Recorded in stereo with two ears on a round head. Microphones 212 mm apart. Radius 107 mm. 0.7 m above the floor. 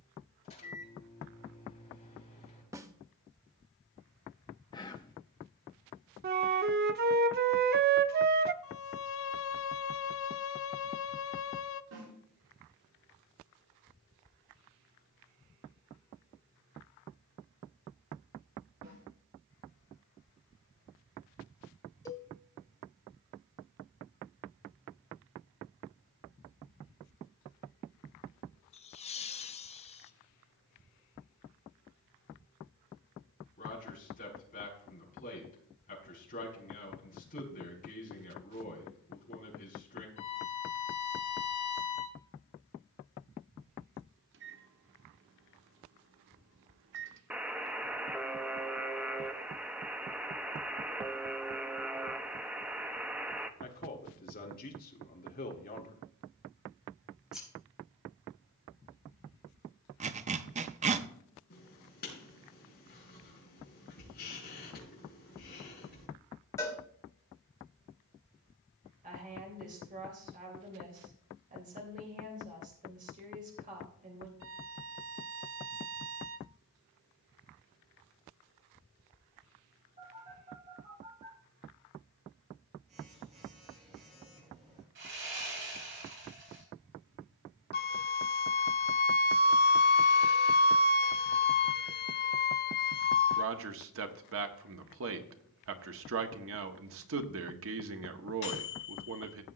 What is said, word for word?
Roger stepped back from the plate after striking out and stood there gazing at Roy with one of his strange... I call it the Zanjitsu on the hill yonder. A hand is thrust out of the mist and suddenly hands us the mysterious cup in which... Roger stepped back from the plate after striking out and stood there gazing at Roy with one of his...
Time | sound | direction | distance
0.4 | a microwave | 25° left (ahead or behind) | 7.5 m
2.7 | a snare drum | 10° right (ahead or behind) | 0.7 m
4.7 | whispering | 15° left (ahead or behind) | 0.6 m
6.2 | a flute | 40° right (ahead or behind) | 0.6 m
8.6 | a violin | 55° left (ahead or behind) | 0.5 m
11.9 | a snare drum | 85° right | 7.5 m
18.8 | a snare drum | 70° right (ahead or behind) | 5.5 m
22.1 | a cowbell | 15° left (ahead or behind) | 1.7 m
28.7 | laughter | 25° left (ahead or behind) | 0.8 m
33.6 | a man speaking | 30° left (ahead or behind) | 5.5 m
40.2 | a violin | 25° left (ahead or behind) | 4.5 m
44.3 | a microwave | 50° right (ahead or behind) | 1.1 m
47.3 | a buzzer | 5° right (ahead or behind) | 0.7 m
53.6 | a man speaking | 35° left (ahead or behind) | 1.7 m
57.3 | scissors | 5° right (ahead or behind) | 3.5 m
60.0 | a zipper | 30° right (ahead or behind) | 0.6 m
61.5 | writing | 35° left (ahead or behind) | 5.5 m
66.6 | a cowbell | 10° left (ahead or behind) | 2.5 m
69.0 | a woman speaking | 30° right (ahead or behind) | 3 m
74.4 | a violin | 50° right (ahead or behind) | 0.5 m
80.0 | a phone buzzing | 25° right (ahead or behind) | 5 m
85.0 | sawing | 45° right (ahead or behind) | 4.5 m
87.7 | a flute | 40° left (ahead or behind) | 0.7 m
93.4 | a man speaking | 55° right (ahead or behind) | 1.1 m
98.4 | a microwave | 45° left (ahead or behind) | 5.5 m